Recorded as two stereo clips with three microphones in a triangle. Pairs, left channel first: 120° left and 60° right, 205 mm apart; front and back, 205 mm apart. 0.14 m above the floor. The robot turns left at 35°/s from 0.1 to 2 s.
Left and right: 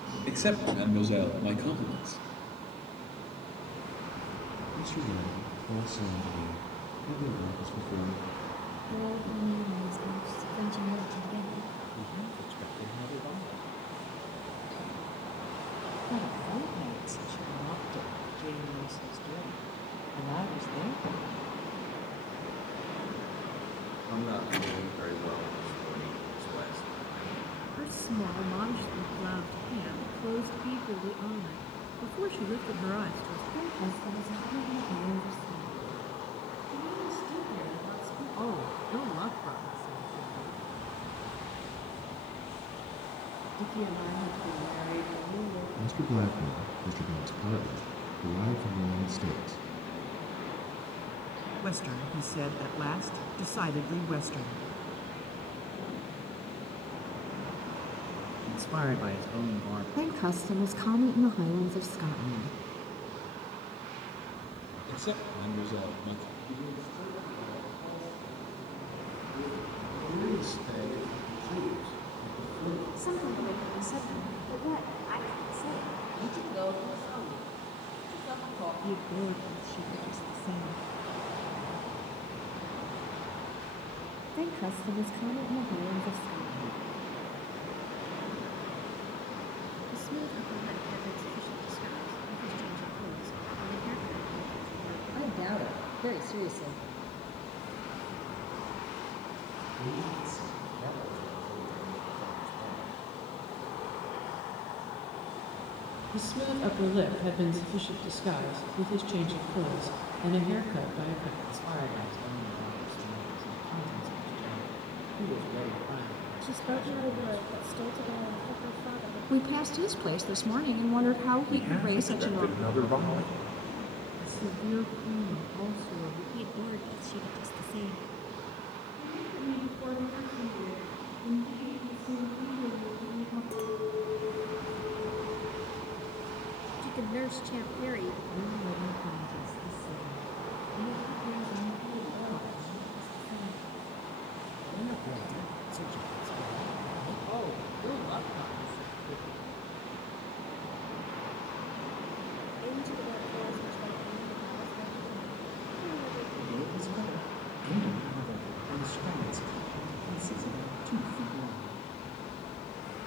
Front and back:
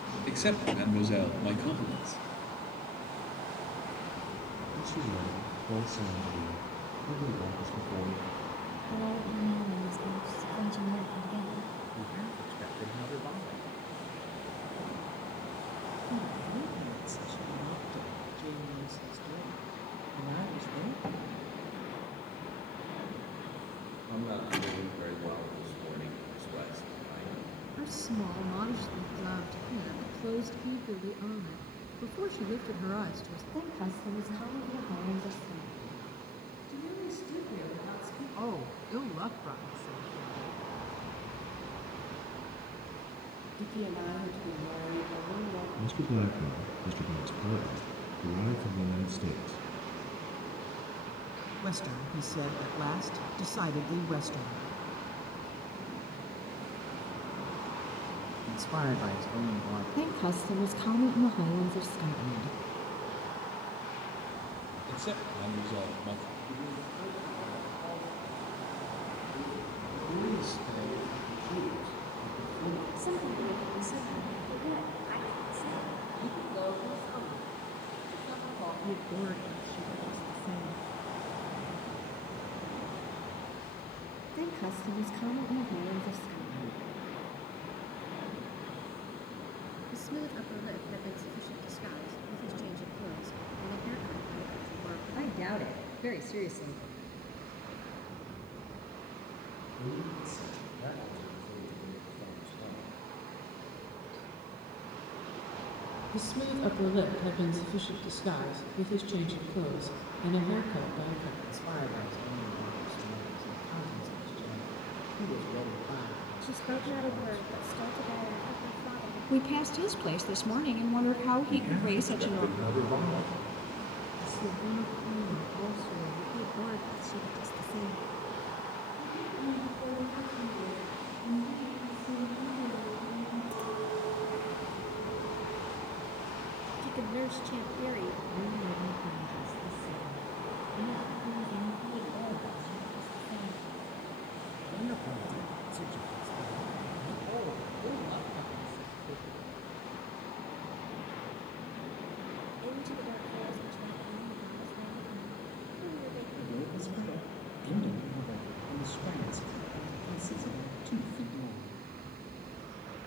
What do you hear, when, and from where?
0.3 s a man speaking: 20° left, 2.5 m; by 2.2 s 45° right, 2.5 m
4.8 s a man speaking: 110° left, 3.5 m
8.9 s a woman speaking: 30° right, 1.8 m
11.9 s a man speaking: 75° left, 2 m
16.1 s a woman speaking: 170° left, 3.5 m
21.0 s a door slam: 95° left, 8.5 m
24.1 s a man speaking: 125° left, 6 m
27.8 s a woman speaking: 130° right, 1.7 m
33.5 s a woman speaking: 95° left, 6 m
36.7 s a woman speaking: 30° right, 5.5 m
38.4 s a woman speaking: 140° left, 1.1 m
43.6 s a woman speaking: 115° left, 4 m
45.8 s a man speaking: 130° right, 2.5 m
51.6 s a man speaking: 175° left, 1.7 m
58.5 s a man speaking: 125° right, 1.6 m
60.0 s a woman speaking: straight ahead, 1.4 m
64.9 s a man speaking: 120° left, 4 m
66.4 s a man speaking: 80° left, 7.5 m
70.1 s a man speaking: 35° right, 5 m
73.0 s a woman speaking: 140° left, 8.5 m
76.2 s a woman speaking: 25° left, 5 m
78.8 s a woman speaking: 80° left, 1.3 m
84.3 s a woman speaking: 20° left, 2.5 m
89.9 s a woman speaking: 70° right, 1.9 m
95.2 s a woman speaking: 5° left, 2 m
99.8 s a man speaking: 20° right, 9.5 m
106.1 s a woman speaking: 5° right, 5.5 m
111.4 s a man speaking: 5° right, 6 m
116.4 s a woman speaking: 5° left, 2.5 m
119.3 s a woman speaking: 15° right, 1.3 m
121.5 s a man speaking: 130° left, 8.5 m
124.2 s a woman speaking: 10° left, 1.7 m
126.3 s a woman speaking: 60° right, 1.7 m
129.0 s a woman speaking: 25° left, 9.5 m
133.5 s a clink: 60° left, 2.0 m
136.8 s a woman speaking: 140° left, 2 m
138.3 s a woman speaking: straight behind, 1.9 m
141.9 s a woman speaking: 45° right, 3 m
144.6 s a man speaking: 105° left, 2.5 m
147.3 s a woman speaking: 145° left, 3.5 m
152.6 s a woman speaking: 155° left, 3 m
156.3 s a man speaking: 15° right, 4.5 m